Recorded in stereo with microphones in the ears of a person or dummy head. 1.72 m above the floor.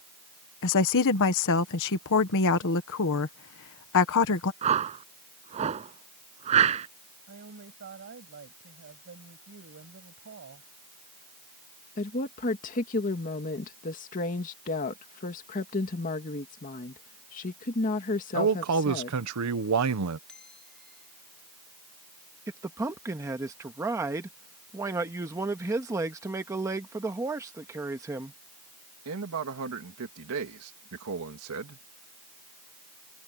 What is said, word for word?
As I seated myself and she poured me out a liqueur, I caught her gl- I only thought I'd like to have been with you and little Paul. At what particular moment the strange doubt first crept into Marguerite's mind, she could not herself have said. I will call this country Wineland. If the Pumpkinhead is to ride, why not use one of his legs to make a leg for the horse that carries him? In about a hundred and fifty days, Nicolin said.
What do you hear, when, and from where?
0.6 s a woman speaking: 65° left (ahead or behind)
4.6 s a whoosh: 35° right (ahead or behind)
7.3 s a woman speaking: 55° right (ahead or behind)
12.0 s a woman speaking: 45° left (ahead or behind)
18.3 s a man speaking: 85° right
20.3 s a bell: centre (ahead or behind)
22.5 s a man speaking: 15° right (ahead or behind)
29.1 s a man speaking: 85° right